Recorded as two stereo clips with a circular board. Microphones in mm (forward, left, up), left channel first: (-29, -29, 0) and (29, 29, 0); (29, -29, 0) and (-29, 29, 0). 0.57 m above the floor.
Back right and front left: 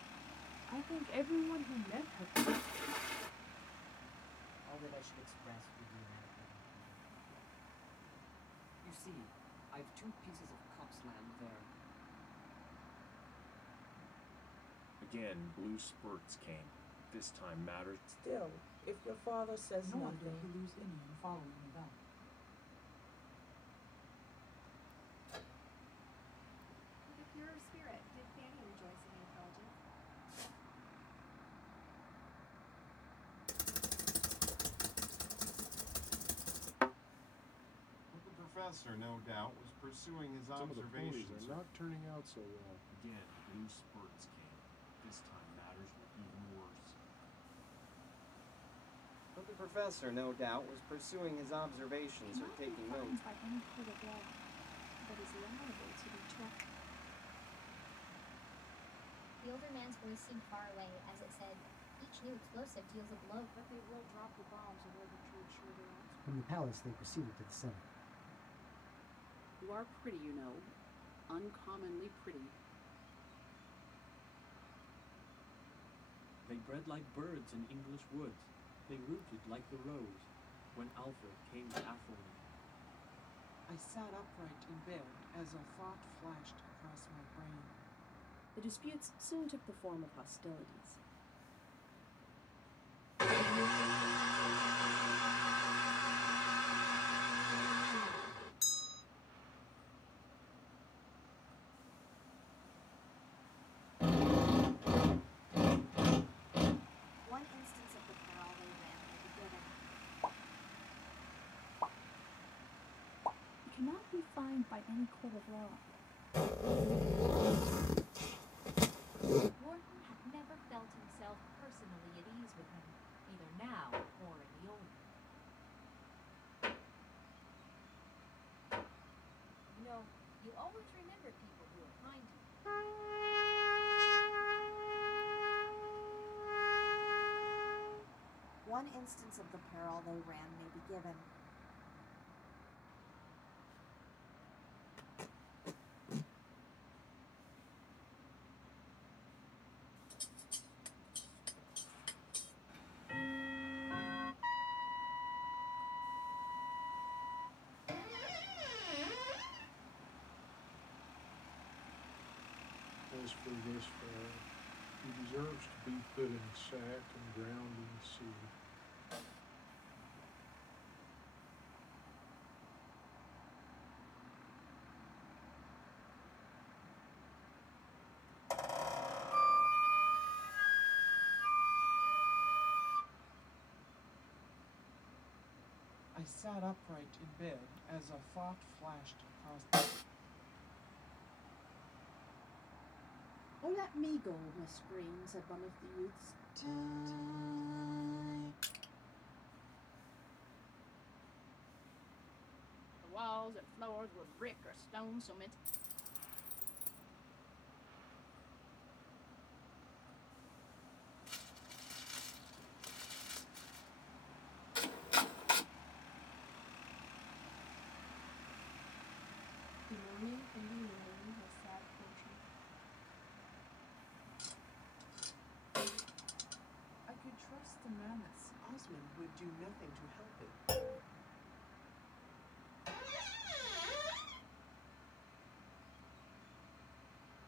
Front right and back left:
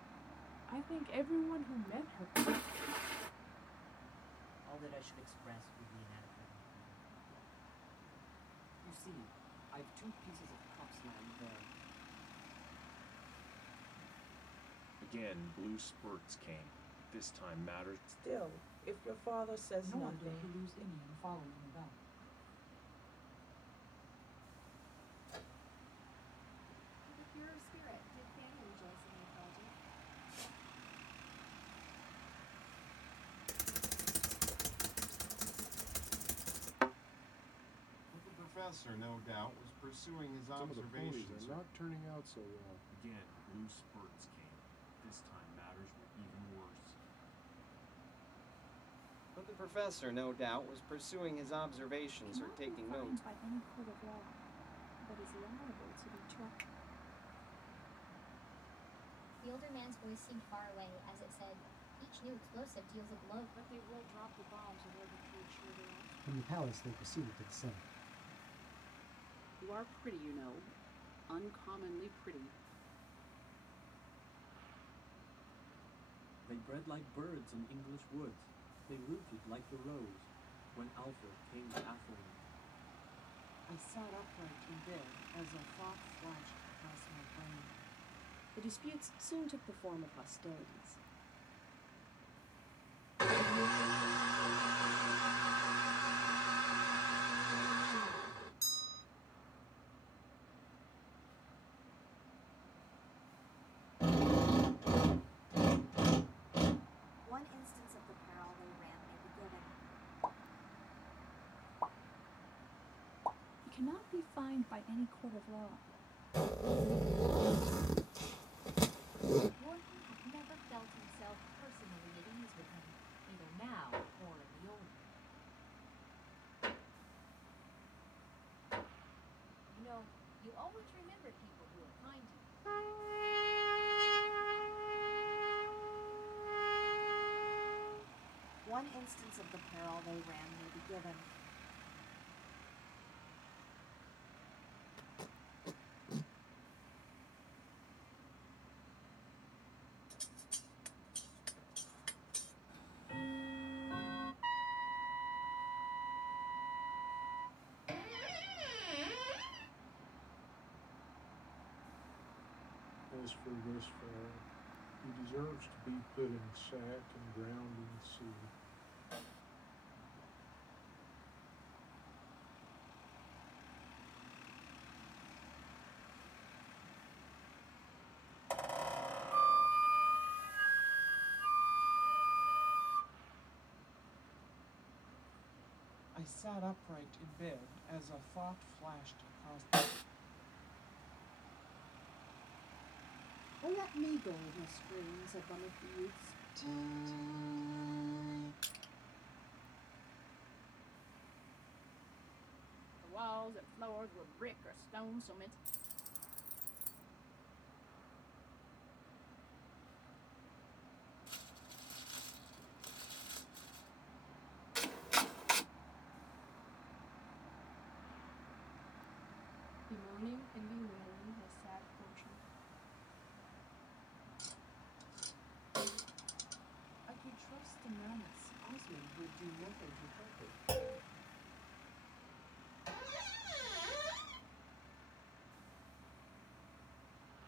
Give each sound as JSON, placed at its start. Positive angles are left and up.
{"t": 0.7, "sound": "a woman speaking", "azimuth_deg": 95, "distance_m": 0.7}
{"t": 2.4, "sound": "a splash", "azimuth_deg": 175, "distance_m": 0.7}
{"t": 4.7, "sound": "a man speaking", "azimuth_deg": -150, "distance_m": 1.8}
{"t": 8.8, "sound": "a man speaking", "azimuth_deg": -45, "distance_m": 1.3}
{"t": 15.0, "sound": "a man speaking", "azimuth_deg": -105, "distance_m": 0.7}
{"t": 18.1, "sound": "a woman speaking", "azimuth_deg": -120, "distance_m": 1.4}
{"t": 19.8, "sound": "a woman speaking", "azimuth_deg": -115, "distance_m": 1.6}
{"t": 25.3, "sound": "a microwave", "azimuth_deg": -70, "distance_m": 1.4}
{"t": 27.1, "sound": "a woman speaking", "azimuth_deg": -65, "distance_m": 1.6}
{"t": 30.3, "sound": "a whoosh", "azimuth_deg": -125, "distance_m": 1.6}
{"t": 33.5, "sound": "typing on a keyboard", "azimuth_deg": -135, "distance_m": 1.0}
{"t": 36.8, "sound": "a thud", "azimuth_deg": -120, "distance_m": 0.5}
{"t": 38.1, "sound": "a man speaking", "azimuth_deg": -85, "distance_m": 1.7}
{"t": 40.6, "sound": "a man speaking", "azimuth_deg": -10, "distance_m": 0.6}
{"t": 42.9, "sound": "a man speaking", "azimuth_deg": -160, "distance_m": 1.2}
{"t": 49.4, "sound": "a man speaking", "azimuth_deg": 45, "distance_m": 0.7}
{"t": 52.2, "sound": "a woman speaking", "azimuth_deg": 150, "distance_m": 0.7}
{"t": 56.6, "sound": "a finger snap", "azimuth_deg": -160, "distance_m": 0.6}
{"t": 59.4, "sound": "a woman speaking", "azimuth_deg": -95, "distance_m": 1.8}
{"t": 63.5, "sound": "a woman speaking", "azimuth_deg": -145, "distance_m": 0.8}
{"t": 66.3, "sound": "a man speaking", "azimuth_deg": 95, "distance_m": 1.0}
{"t": 69.6, "sound": "a woman speaking", "azimuth_deg": 80, "distance_m": 0.6}
{"t": 76.4, "sound": "a man speaking", "azimuth_deg": -60, "distance_m": 0.9}
{"t": 81.7, "sound": "a microwave", "azimuth_deg": -40, "distance_m": 0.7}
{"t": 83.7, "sound": "a woman speaking", "azimuth_deg": -65, "distance_m": 0.9}
{"t": 88.6, "sound": "a woman speaking", "azimuth_deg": -160, "distance_m": 0.6}
{"t": 93.2, "sound": "a blender", "azimuth_deg": -90, "distance_m": 1.8}
{"t": 98.6, "sound": "a bell", "azimuth_deg": -40, "distance_m": 1.3}
{"t": 104.0, "sound": "a drill", "azimuth_deg": -15, "distance_m": 1.0}
{"t": 107.3, "sound": "a woman speaking", "azimuth_deg": 150, "distance_m": 1.3}
{"t": 110.2, "sound": "a pop", "azimuth_deg": -110, "distance_m": 1.4}
{"t": 113.7, "sound": "a woman speaking", "azimuth_deg": -135, "distance_m": 0.6}
{"t": 116.3, "sound": "a zipper", "azimuth_deg": -90, "distance_m": 0.8}
{"t": 119.6, "sound": "a woman speaking", "azimuth_deg": -15, "distance_m": 1.0}
{"t": 123.9, "sound": "hammering", "azimuth_deg": -90, "distance_m": 1.4}
{"t": 129.7, "sound": "a woman speaking", "azimuth_deg": -160, "distance_m": 1.3}
{"t": 132.7, "sound": "a trumpet", "azimuth_deg": -105, "distance_m": 1.3}
{"t": 138.7, "sound": "a woman speaking", "azimuth_deg": -115, "distance_m": 1.4}
{"t": 145.0, "sound": "tape being pulled", "azimuth_deg": -75, "distance_m": 0.6}
{"t": 150.1, "sound": "scissors", "azimuth_deg": -125, "distance_m": 0.7}
{"t": 152.7, "sound": "ticking", "azimuth_deg": -30, "distance_m": 0.7}
{"t": 154.4, "sound": "a trumpet", "azimuth_deg": 95, "distance_m": 0.8}
{"t": 157.9, "sound": "a squeak", "azimuth_deg": 65, "distance_m": 0.7}
{"t": 163.1, "sound": "a man speaking", "azimuth_deg": -50, "distance_m": 1.3}
{"t": 169.1, "sound": "a snare drum", "azimuth_deg": -30, "distance_m": 1.3}
{"t": 176.0, "sound": "a squeak", "azimuth_deg": -105, "distance_m": 0.7}
{"t": 179.3, "sound": "a flute", "azimuth_deg": 170, "distance_m": 0.5}
{"t": 186.1, "sound": "a woman speaking", "azimuth_deg": 10, "distance_m": 1.1}
{"t": 189.7, "sound": "a snare drum", "azimuth_deg": 20, "distance_m": 0.7}
{"t": 193.6, "sound": "a woman speaking", "azimuth_deg": -70, "distance_m": 1.0}
{"t": 196.6, "sound": "singing", "azimuth_deg": -80, "distance_m": 0.8}
{"t": 198.6, "sound": "crushing", "azimuth_deg": -85, "distance_m": 1.4}
{"t": 203.0, "sound": "a woman speaking", "azimuth_deg": 150, "distance_m": 0.7}
{"t": 205.7, "sound": "keys jangling", "azimuth_deg": -135, "distance_m": 0.6}
{"t": 211.3, "sound": "crumpling", "azimuth_deg": -55, "distance_m": 1.0}
{"t": 214.8, "sound": "chopping", "azimuth_deg": -130, "distance_m": 0.7}
{"t": 219.9, "sound": "a woman speaking", "azimuth_deg": -145, "distance_m": 1.6}
{"t": 224.4, "sound": "tapping", "azimuth_deg": -20, "distance_m": 1.2}
{"t": 225.8, "sound": "a snare drum", "azimuth_deg": 160, "distance_m": 0.6}
{"t": 227.1, "sound": "a woman speaking", "azimuth_deg": -75, "distance_m": 1.5}
{"t": 228.6, "sound": "a woman speaking", "azimuth_deg": 125, "distance_m": 1.1}
{"t": 230.7, "sound": "a clunk", "azimuth_deg": -100, "distance_m": 1.3}
{"t": 232.8, "sound": "a squeak", "azimuth_deg": -95, "distance_m": 1.5}